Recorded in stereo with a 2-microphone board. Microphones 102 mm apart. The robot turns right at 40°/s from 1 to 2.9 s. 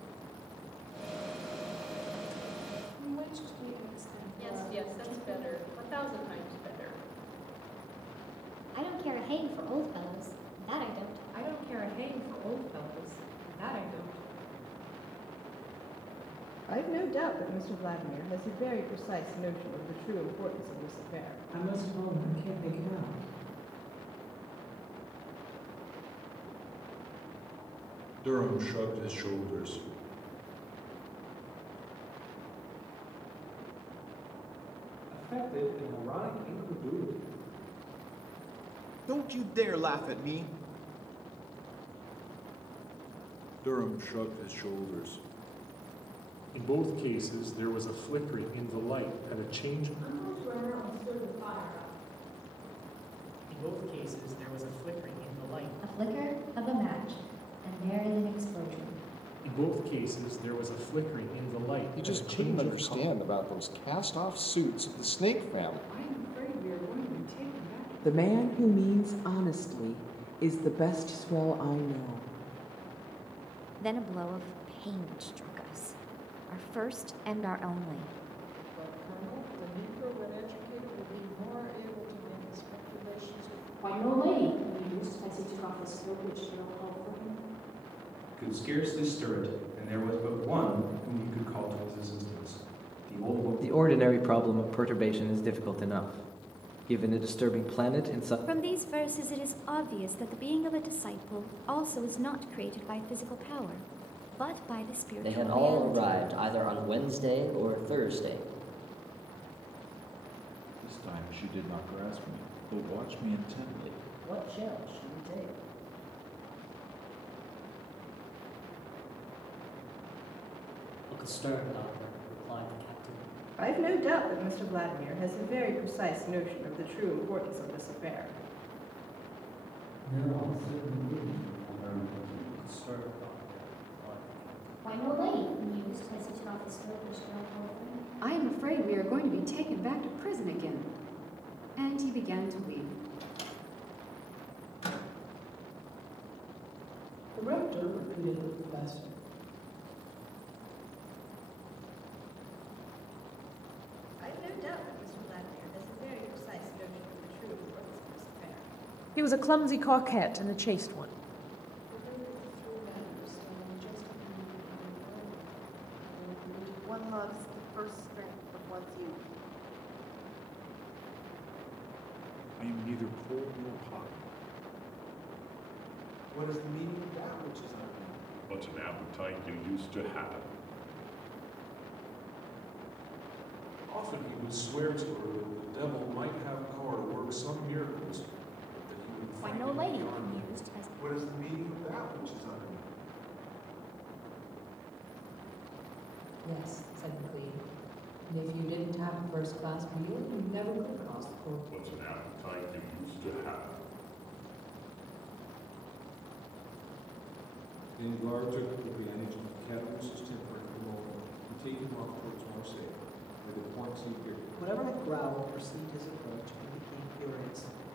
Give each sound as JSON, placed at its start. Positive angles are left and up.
{"t": 3.0, "sound": "a woman speaking", "side_deg": -50, "distance_m": 3.0}
{"t": 4.4, "sound": "a woman speaking", "side_deg": 15, "distance_m": 3.0}
{"t": 8.7, "sound": "a woman speaking", "side_deg": -65, "distance_m": 1.7}
{"t": 11.3, "sound": "a woman speaking", "side_deg": -20, "distance_m": 4.5}
{"t": 16.7, "sound": "a woman speaking", "side_deg": 45, "distance_m": 0.9}
{"t": 21.5, "sound": "a woman speaking", "side_deg": 30, "distance_m": 2.5}
{"t": 28.2, "sound": "a man speaking", "side_deg": -10, "distance_m": 2.5}
{"t": 35.1, "sound": "a man speaking", "side_deg": -5, "distance_m": 3.0}
{"t": 39.1, "sound": "a man speaking", "side_deg": -25, "distance_m": 0.8}
{"t": 43.6, "sound": "a man speaking", "side_deg": 25, "distance_m": 0.7}
{"t": 46.5, "sound": "a man speaking", "side_deg": 55, "distance_m": 1.4}
{"t": 50.0, "sound": "a woman speaking", "side_deg": -25, "distance_m": 5.0}
{"t": 53.5, "sound": "a man speaking", "side_deg": -5, "distance_m": 3.5}
{"t": 55.8, "sound": "a woman speaking", "side_deg": -10, "distance_m": 5.0}
{"t": 59.4, "sound": "a man speaking", "side_deg": 55, "distance_m": 1.6}
{"t": 62.0, "sound": "a man speaking", "side_deg": 70, "distance_m": 0.7}
{"t": 65.9, "sound": "a woman speaking", "side_deg": 15, "distance_m": 3.5}
{"t": 68.0, "sound": "a woman speaking", "side_deg": 35, "distance_m": 0.6}
{"t": 73.8, "sound": "a woman speaking", "side_deg": -5, "distance_m": 0.6}
{"t": 78.8, "sound": "a woman speaking", "side_deg": -30, "distance_m": 2.5}
{"t": 83.8, "sound": "a woman speaking", "side_deg": 30, "distance_m": 3.0}
{"t": 88.4, "sound": "a man speaking", "side_deg": -15, "distance_m": 6.5}
{"t": 93.6, "sound": "a man speaking", "side_deg": 5, "distance_m": 0.7}
{"t": 98.5, "sound": "a woman speaking", "side_deg": 15, "distance_m": 0.6}
{"t": 105.2, "sound": "a man speaking", "side_deg": -75, "distance_m": 1.2}
{"t": 110.8, "sound": "a man speaking", "side_deg": -65, "distance_m": 0.9}
{"t": 114.3, "sound": "a man speaking", "side_deg": -20, "distance_m": 1.3}
{"t": 121.1, "sound": "a man speaking", "side_deg": 65, "distance_m": 2.5}
{"t": 123.6, "sound": "a woman speaking", "side_deg": -20, "distance_m": 2.5}
{"t": 130.1, "sound": "a man speaking", "side_deg": 40, "distance_m": 4.0}
{"t": 132.5, "sound": "a man speaking", "side_deg": -20, "distance_m": 5.0}
{"t": 134.8, "sound": "a woman speaking", "side_deg": 20, "distance_m": 6.0}
{"t": 138.2, "sound": "a woman speaking", "side_deg": -25, "distance_m": 1.8}
{"t": 143.2, "sound": "a microwave", "side_deg": 85, "distance_m": 1.9}
{"t": 147.4, "sound": "a woman speaking", "side_deg": -30, "distance_m": 5.0}
{"t": 154.2, "sound": "a woman speaking", "side_deg": 0, "distance_m": 4.0}
{"t": 159.2, "sound": "a woman speaking", "side_deg": 25, "distance_m": 0.5}
{"t": 161.9, "sound": "a woman speaking", "side_deg": 70, "distance_m": 3.0}
{"t": 166.9, "sound": "a woman speaking", "side_deg": -35, "distance_m": 1.1}
{"t": 172.6, "sound": "a man speaking", "side_deg": 5, "distance_m": 0.7}
{"t": 176.3, "sound": "a man speaking", "side_deg": 80, "distance_m": 3.0}
{"t": 178.5, "sound": "a man speaking", "side_deg": 0, "distance_m": 1.8}
{"t": 183.9, "sound": "a man speaking", "side_deg": -45, "distance_m": 3.0}
{"t": 189.4, "sound": "a woman speaking", "side_deg": -25, "distance_m": 1.0}
{"t": 191.0, "sound": "a man speaking", "side_deg": -15, "distance_m": 5.5}
{"t": 196.4, "sound": "a woman speaking", "side_deg": -40, "distance_m": 4.0}
{"t": 201.7, "sound": "a man speaking", "side_deg": 30, "distance_m": 4.0}
{"t": 208.0, "sound": "a man speaking", "side_deg": 55, "distance_m": 2.5}
{"t": 214.6, "sound": "a man speaking", "side_deg": 45, "distance_m": 1.5}